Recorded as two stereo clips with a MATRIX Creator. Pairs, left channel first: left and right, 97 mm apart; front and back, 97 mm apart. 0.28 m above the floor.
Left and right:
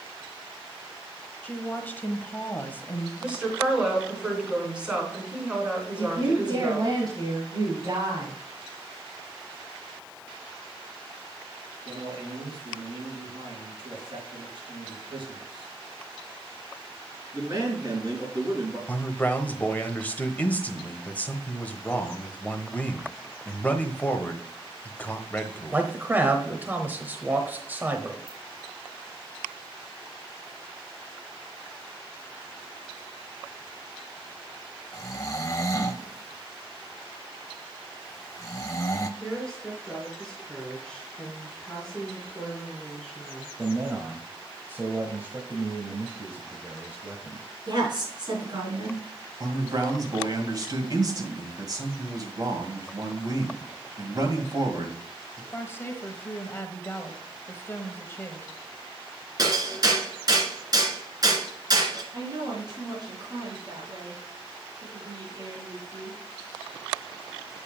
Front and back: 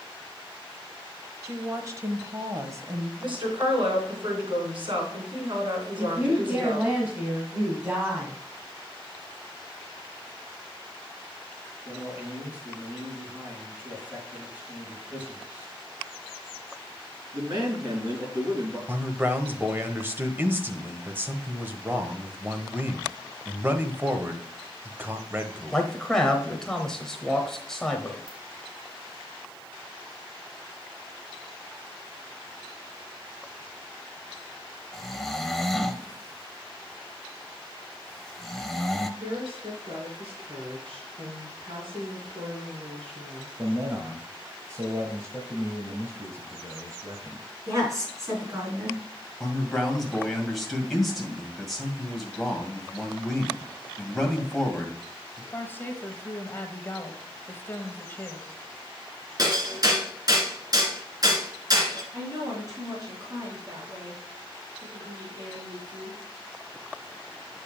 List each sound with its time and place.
1.4 s a woman speaking: 150° left, 1.1 m
3.2 s a woman speaking: 170° right, 3.5 m
6.0 s a woman speaking: 110° right, 1.5 m
11.8 s a man speaking: 110° right, 3.5 m
17.3 s a man speaking: 140° right, 4 m
18.9 s a man speaking: 140° left, 0.9 m
25.7 s a man speaking: 75° right, 0.9 m
28.3 s a ringtone: 150° right, 3 m
34.9 s snoring: 85° left, 0.7 m
39.2 s a woman speaking: 175° left, 3 m
43.6 s a man speaking: 145° right, 1.1 m
47.7 s a woman speaking: 125° right, 4 m
49.4 s a man speaking: 90° right, 2 m
55.5 s a woman speaking: 45° left, 1.2 m
59.4 s hammering: 135° right, 2 m
62.1 s a woman speaking: 130° right, 4.5 m